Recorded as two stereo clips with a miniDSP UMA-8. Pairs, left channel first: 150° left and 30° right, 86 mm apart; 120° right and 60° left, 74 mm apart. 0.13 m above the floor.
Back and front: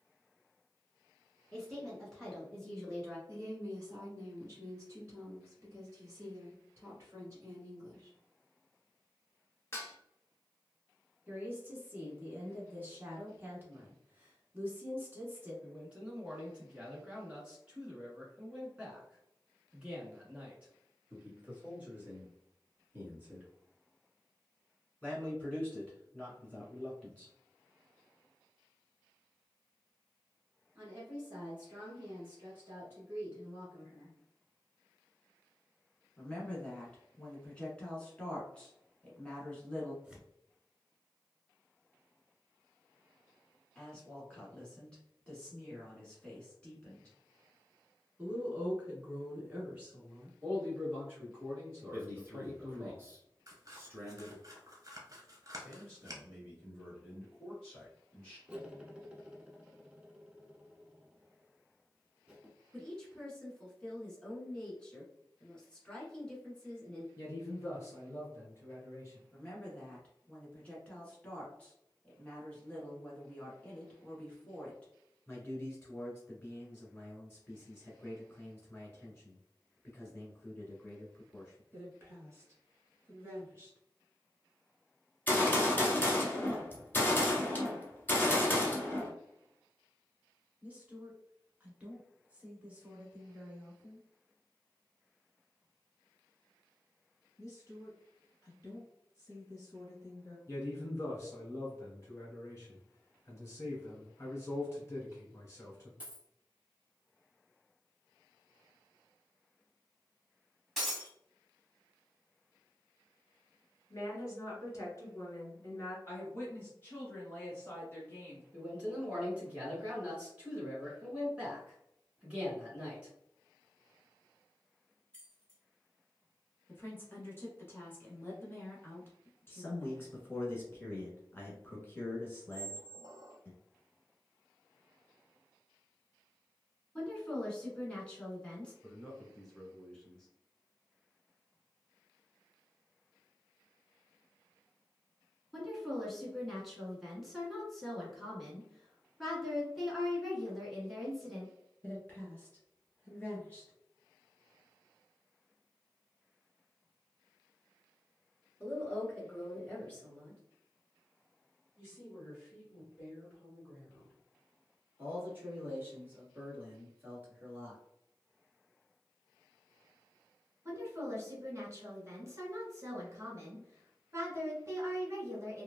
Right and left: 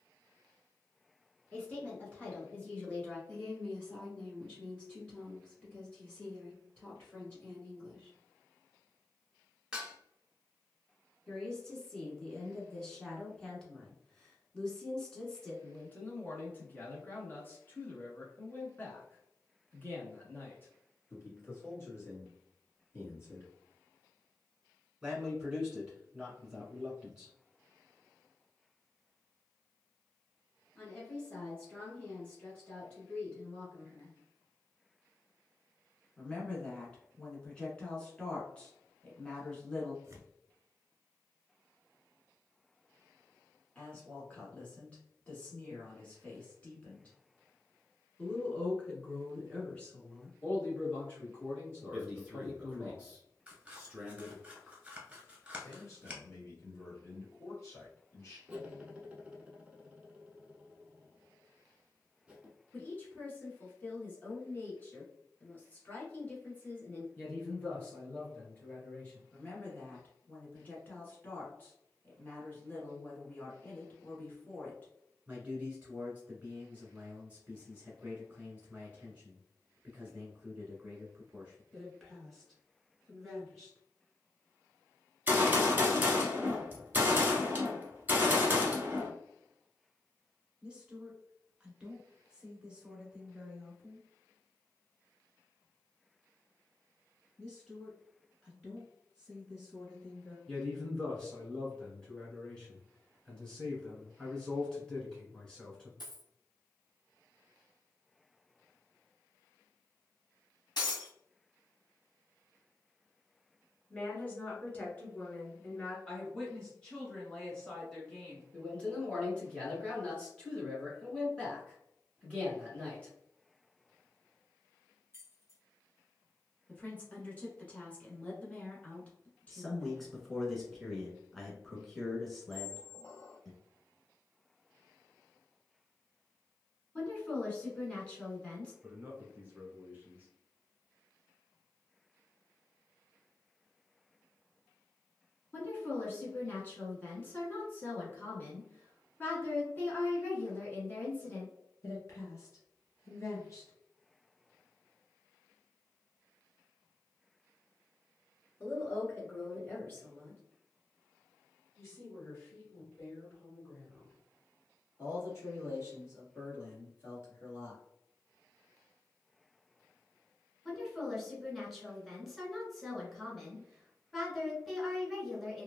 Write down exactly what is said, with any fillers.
A statement of title is usually a direct... They gave me a side name which means two tongues because, do you see, I talked French and English. Curious to see the end of this shadow pantomime, Lucien stood still. He went in the morning to gather groundnuts to the river and went back again that night. To keep the soldiers in, he answered. Lamley produced it, not without reluctance. On every side, strong hands stretched out to greet and welcome her. Remember that, when the projectile starts, it matters little. As Walcott listened, the sneer on his face deepened. The little oak had grown ever so much. All LibriVox recordings are fifty-three across. Stranded sandstone may be converted into quartzite. Would each person fulfill his own nature, the most striking differences and in... Yet even thus I love them to adoration. Remember that, when the projectile starts, it matters little whether we are in it or before it. My duties towards the beings of my own species had greater claims to my attention, because they included a greater proportion. It had passed and vanished. Miss Stewart, I don't say this sort of thing very often. Miss Stewart, I don't say this sort of thing very often. Yet even thus I love them to adoration, and to save them I resolved to dedicate myself to... Man has not protected women in math. I have witnessed children lay aside their game. We went in the morning to gather groundnuts to the river and went back again that night. The prince undertook the task and led the mare out to... Some weeks before this period, I had procured a sled. Wonderful or supernatural events. But enough of these revelations. Wonderful or supernatural events are not so uncommon. Rather, they are irregular in their incident. It had passed and vanished. The little oak had grown ever so much. You see where her feet went bare upon the ground. All the tribulations of birdland fell to her lot. Wonderful or supernatural events are not so uncommon. Rather, they are irregular in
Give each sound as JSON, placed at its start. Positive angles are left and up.
{"t": 1.5, "sound": "a woman speaking", "azimuth_deg": -145, "distance_m": 1.6}
{"t": 3.3, "sound": "a woman speaking", "azimuth_deg": -60, "distance_m": 1.8}
{"t": 9.7, "sound": "dishes clattering", "azimuth_deg": 125, "distance_m": 0.8}
{"t": 11.3, "sound": "a woman speaking", "azimuth_deg": -50, "distance_m": 1.1}
{"t": 15.6, "sound": "a man speaking", "azimuth_deg": -90, "distance_m": 1.2}
{"t": 21.1, "sound": "a man speaking", "azimuth_deg": -90, "distance_m": 1.9}
{"t": 25.0, "sound": "a man speaking", "azimuth_deg": 115, "distance_m": 1.6}
{"t": 30.8, "sound": "a woman speaking", "azimuth_deg": -65, "distance_m": 1.4}
{"t": 36.2, "sound": "a woman speaking", "azimuth_deg": -160, "distance_m": 1.0}
{"t": 40.0, "sound": "tearing paper", "azimuth_deg": 40, "distance_m": 1.0}
{"t": 43.8, "sound": "a woman speaking", "azimuth_deg": -155, "distance_m": 1.3}
{"t": 48.2, "sound": "a woman speaking", "azimuth_deg": -70, "distance_m": 1.4}
{"t": 50.4, "sound": "a man speaking", "azimuth_deg": -75, "distance_m": 1.7}
{"t": 51.9, "sound": "a man speaking", "azimuth_deg": -15, "distance_m": 1.7}
{"t": 53.5, "sound": "scissors", "azimuth_deg": -10, "distance_m": 0.9}
{"t": 55.6, "sound": "a man speaking", "azimuth_deg": -130, "distance_m": 1.6}
{"t": 58.5, "sound": "cutlery clinking", "azimuth_deg": 20, "distance_m": 0.7}
{"t": 62.7, "sound": "a woman speaking", "azimuth_deg": -145, "distance_m": 1.2}
{"t": 67.2, "sound": "a man speaking", "azimuth_deg": -175, "distance_m": 1.9}
{"t": 69.3, "sound": "a woman speaking", "azimuth_deg": -155, "distance_m": 1.3}
{"t": 75.3, "sound": "a man speaking", "azimuth_deg": 110, "distance_m": 1.4}
{"t": 81.7, "sound": "a woman speaking", "azimuth_deg": -40, "distance_m": 1.7}
{"t": 85.3, "sound": "a gunshot", "azimuth_deg": 100, "distance_m": 1.0}
{"t": 90.6, "sound": "a woman speaking", "azimuth_deg": 10, "distance_m": 1.1}
{"t": 97.4, "sound": "a woman speaking", "azimuth_deg": 170, "distance_m": 1.4}
{"t": 100.5, "sound": "a man speaking", "azimuth_deg": 170, "distance_m": 1.8}
{"t": 106.0, "sound": "a dropped coin", "azimuth_deg": -100, "distance_m": 1.1}
{"t": 110.8, "sound": "breaking glass", "azimuth_deg": -120, "distance_m": 1.7}
{"t": 113.9, "sound": "a woman speaking", "azimuth_deg": -175, "distance_m": 1.4}
{"t": 116.1, "sound": "a woman speaking", "azimuth_deg": 180, "distance_m": 1.5}
{"t": 118.5, "sound": "a man speaking", "azimuth_deg": -75, "distance_m": 1.7}
{"t": 125.1, "sound": "keys jangling", "azimuth_deg": -140, "distance_m": 1.4}
{"t": 126.7, "sound": "a woman speaking", "azimuth_deg": -175, "distance_m": 1.2}
{"t": 129.5, "sound": "a man speaking", "azimuth_deg": 155, "distance_m": 1.1}
{"t": 132.5, "sound": "a squeak", "azimuth_deg": -70, "distance_m": 0.6}
{"t": 136.9, "sound": "a woman speaking", "azimuth_deg": -165, "distance_m": 1.1}
{"t": 138.8, "sound": "a man speaking", "azimuth_deg": 75, "distance_m": 1.1}
{"t": 145.5, "sound": "a woman speaking", "azimuth_deg": -115, "distance_m": 1.4}
{"t": 151.8, "sound": "a woman speaking", "azimuth_deg": -145, "distance_m": 1.6}
{"t": 158.6, "sound": "a woman speaking", "azimuth_deg": -155, "distance_m": 1.6}
{"t": 161.8, "sound": "a woman speaking", "azimuth_deg": -140, "distance_m": 1.8}
{"t": 165.0, "sound": "a man speaking", "azimuth_deg": -90, "distance_m": 1.6}
{"t": 170.7, "sound": "a woman speaking", "azimuth_deg": -30, "distance_m": 1.2}